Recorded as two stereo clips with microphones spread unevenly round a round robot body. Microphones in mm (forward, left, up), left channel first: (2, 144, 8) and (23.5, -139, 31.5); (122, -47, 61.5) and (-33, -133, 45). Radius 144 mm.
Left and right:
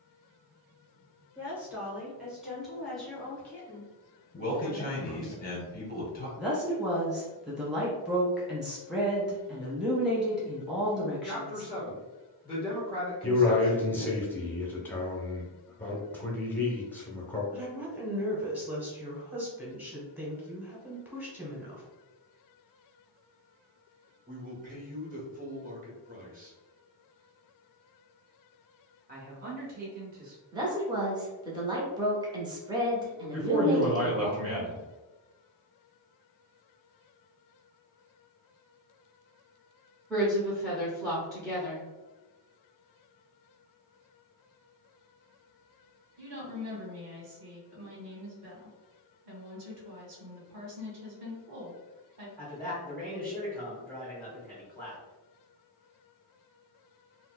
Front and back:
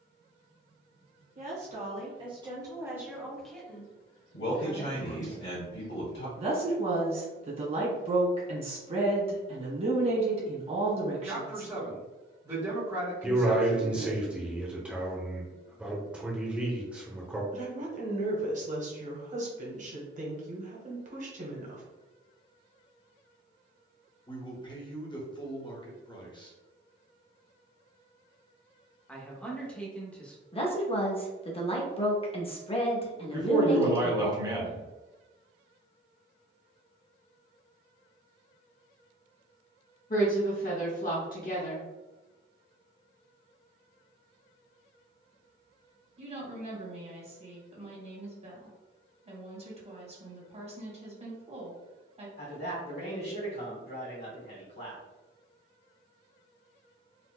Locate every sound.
1.4 s a woman speaking: 175° right, 1.7 m; by 5.3 s 35° left, 1.4 m
4.3 s a man speaking: 40° left, 2.0 m
6.4 s a woman speaking: straight behind, 1.5 m
11.2 s a man speaking: 165° left, 1.5 m
13.2 s a man speaking: 150° left, 0.8 m
17.5 s a woman speaking: 175° right, 1.1 m
24.3 s a man speaking: 30° right, 1.2 m
29.1 s a man speaking: 55° right, 0.8 m
30.5 s a woman speaking: 15° right, 0.9 m
33.3 s a man speaking: 100° right, 1.5 m
40.1 s a woman speaking: 15° left, 1.1 m
46.2 s a woman speaking: 110° right, 1.8 m
52.4 s a man speaking: 10° left, 1.9 m